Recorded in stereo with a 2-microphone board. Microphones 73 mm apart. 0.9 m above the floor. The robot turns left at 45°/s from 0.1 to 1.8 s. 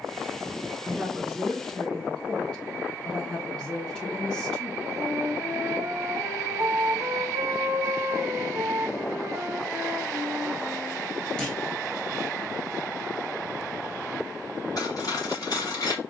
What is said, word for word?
I have observed her in the court, and I have observed her in the street.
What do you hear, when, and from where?
0.8 s a woman speaking: 150° right, 2 m; by 4.7 s 165° left, 2 m
4.8 s a flute: 40° right (ahead or behind), 1.0 m
11.4 s a clunk: 10° left (ahead or behind), 1.0 m
14.8 s cutlery clinking: 65° left (ahead or behind), 2.5 m